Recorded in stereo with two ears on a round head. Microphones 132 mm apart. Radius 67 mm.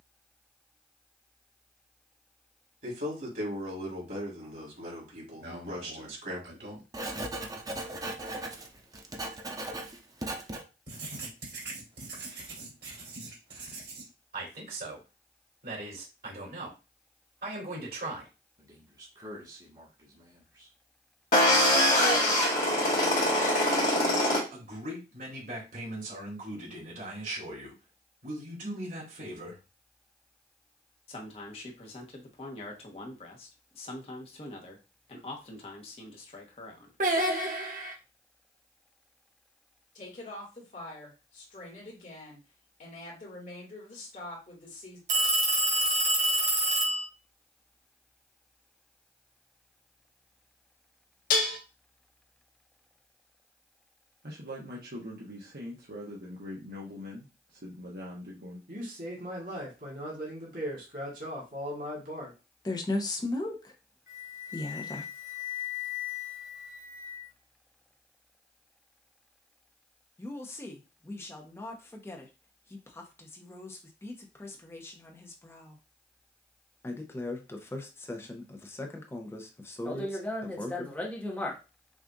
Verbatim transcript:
They felt that they were a little better than those meadow people now who rushed boy, and scrambled. I don't... I think so. That is, I don't know. I am going to try. A dangerous courtesy marked his manners. A great many back payments are included in it, I assure you. Will you do me that favor? Sometimes she presented the poignard to one breast, sometimes to another, and oftentimes seemed to strike her own. Take it off the fire, strain it again, and add the remainder of the stock with the season. I should like my children to be saints rather than great noblemen, said Madame de Gournay. You saved my life by not letting the bear scratch off all my bark. There's no smoke yet. I... You will see. We shall not forget it. He puffed as he rose with beads of perspiration on his brow. I declare the first session of the Second Congress of Soviets... Hold your gun and stand ready to mark.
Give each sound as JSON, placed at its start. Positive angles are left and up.
{"t": 2.8, "sound": "a man speaking", "side_deg": -65, "distance_m": 3.0}
{"t": 5.4, "sound": "a man speaking", "side_deg": -80, "distance_m": 3.5}
{"t": 6.9, "sound": "writing", "side_deg": -25, "distance_m": 0.6}
{"t": 10.9, "sound": "writing", "side_deg": -75, "distance_m": 3.5}
{"t": 14.3, "sound": "a man speaking", "side_deg": -65, "distance_m": 3.0}
{"t": 18.6, "sound": "a man speaking", "side_deg": -35, "distance_m": 1.4}
{"t": 21.3, "sound": "a drill", "side_deg": 55, "distance_m": 1.7}
{"t": 24.5, "sound": "a man speaking", "side_deg": -65, "distance_m": 3.0}
{"t": 31.1, "sound": "a man speaking", "side_deg": 40, "distance_m": 1.1}
{"t": 37.0, "sound": "singing", "side_deg": -55, "distance_m": 0.9}
{"t": 40.0, "sound": "a woman speaking", "side_deg": 55, "distance_m": 2.0}
{"t": 45.1, "sound": "a phone ringing", "side_deg": -50, "distance_m": 1.4}
{"t": 51.3, "sound": "dishes clattering", "side_deg": 60, "distance_m": 0.9}
{"t": 54.2, "sound": "a man speaking", "side_deg": -70, "distance_m": 0.9}
{"t": 58.7, "sound": "a man speaking", "side_deg": -55, "distance_m": 1.8}
{"t": 62.6, "sound": "a woman speaking", "side_deg": 25, "distance_m": 0.8}
{"t": 64.1, "sound": "a flute", "side_deg": 60, "distance_m": 1.9}
{"t": 70.2, "sound": "a woman speaking", "side_deg": 15, "distance_m": 0.9}
{"t": 76.8, "sound": "a man speaking", "side_deg": 15, "distance_m": 0.7}
{"t": 79.8, "sound": "a man speaking", "side_deg": 10, "distance_m": 1.2}